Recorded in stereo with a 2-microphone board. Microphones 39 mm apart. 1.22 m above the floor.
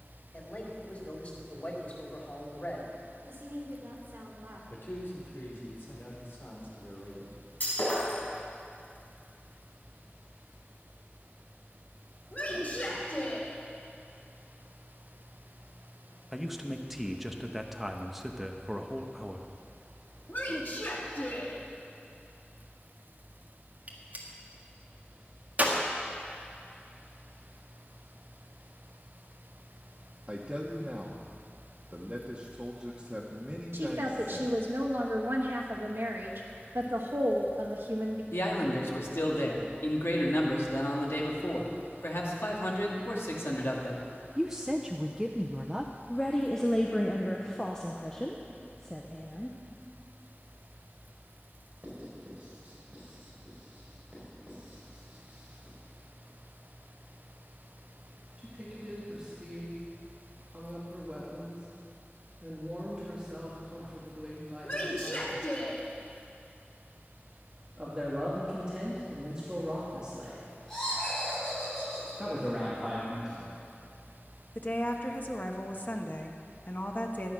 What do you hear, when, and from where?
0.3 s a man speaking: 45° left (ahead or behind), 3.5 m
3.2 s a woman speaking: 65° right (ahead or behind), 4 m
4.7 s a man speaking: 60° left (ahead or behind), 3.5 m
7.6 s breaking glass: 45° left (ahead or behind), 5 m
12.3 s a woman speaking: 35° left (ahead or behind), 3 m
16.3 s a man speaking: 5° right (ahead or behind), 0.9 m
20.3 s a woman speaking: 50° left (ahead or behind), 2.5 m
23.9 s a gunshot: 45° right (ahead or behind), 1.7 m
30.3 s a man speaking: 25° right (ahead or behind), 1.1 m
33.7 s a woman speaking: 80° right, 1.2 m
38.3 s a man speaking: 85° left, 2.5 m
44.4 s a woman speaking: 10° right (ahead or behind), 0.7 m
46.1 s a woman speaking: 15° left (ahead or behind), 0.9 m
51.8 s writing: 30° right (ahead or behind), 4.5 m
58.4 s a woman speaking: 20° right (ahead or behind), 2 m
64.6 s a woman speaking: 60° left (ahead or behind), 2.5 m
67.8 s a man speaking: 20° right (ahead or behind), 2 m
70.7 s laughter: 10° left (ahead or behind), 5.5 m
72.2 s a man speaking: 10° right (ahead or behind), 2.5 m
74.5 s a woman speaking: 45° left (ahead or behind), 1.2 m